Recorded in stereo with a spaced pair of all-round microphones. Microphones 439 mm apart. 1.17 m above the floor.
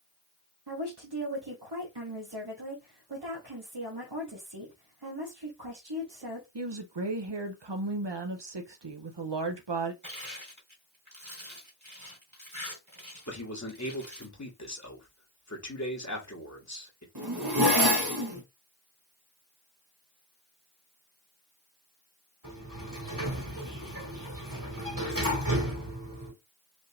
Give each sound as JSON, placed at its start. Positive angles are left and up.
{"t": 0.7, "sound": "a woman speaking", "side_deg": -65, "distance_m": 1.2}
{"t": 6.5, "sound": "a woman speaking", "side_deg": -70, "distance_m": 0.7}
{"t": 10.0, "sound": "crushing", "side_deg": -40, "distance_m": 3.0}
{"t": 13.3, "sound": "a man speaking", "side_deg": 40, "distance_m": 1.7}
{"t": 17.1, "sound": "a zipper", "side_deg": -55, "distance_m": 1.7}
{"t": 22.4, "sound": "a sliding door", "side_deg": -45, "distance_m": 2.5}